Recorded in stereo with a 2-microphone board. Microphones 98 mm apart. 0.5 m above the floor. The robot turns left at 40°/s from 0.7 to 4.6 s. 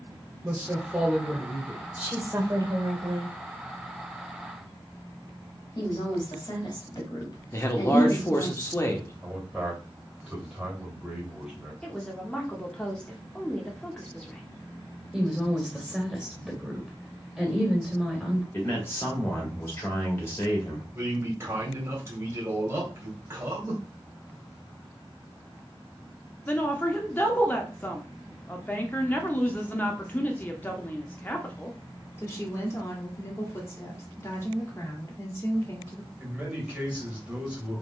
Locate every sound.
0.4 s a man speaking: 155° right, 1.6 m; by 1.9 s 160° left, 1.6 m
2.0 s a woman speaking: 15° right, 1.4 m; by 3.4 s 70° right, 1.4 m
5.8 s a woman speaking: 40° left (ahead or behind), 2.0 m
7.5 s a man speaking: 25° left (ahead or behind), 0.8 m
9.2 s a man speaking: 10° right (ahead or behind), 3 m
11.8 s a woman speaking: 10° left (ahead or behind), 0.9 m
15.1 s a woman speaking: 5° right (ahead or behind), 1.5 m
18.5 s a man speaking: 25° left (ahead or behind), 2 m
20.9 s a man speaking: 25° right (ahead or behind), 1.9 m
26.5 s a woman speaking: 15° left (ahead or behind), 0.8 m
32.2 s a woman speaking: 25° left (ahead or behind), 1.5 m
36.2 s a man speaking: 15° right (ahead or behind), 2.5 m